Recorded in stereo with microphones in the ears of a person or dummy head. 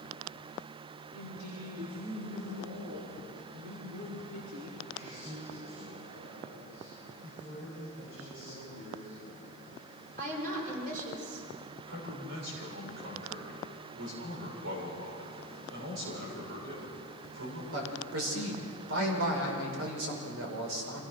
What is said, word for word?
I am not ambitious. Emperor Nestor, on the contrary, was honored by Walhalla, and also after her death. But proceed. By and by I may tell you something that will astonish.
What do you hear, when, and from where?
1.1 s a woman speaking: 50° right (ahead or behind), 4.5 m
4.9 s a man speaking: 60° right (ahead or behind), 7.5 m
10.2 s a woman speaking: 55° right (ahead or behind), 5 m
11.9 s a man speaking: 65° right (ahead or behind), 7 m
17.7 s a man speaking: 85° right, 5 m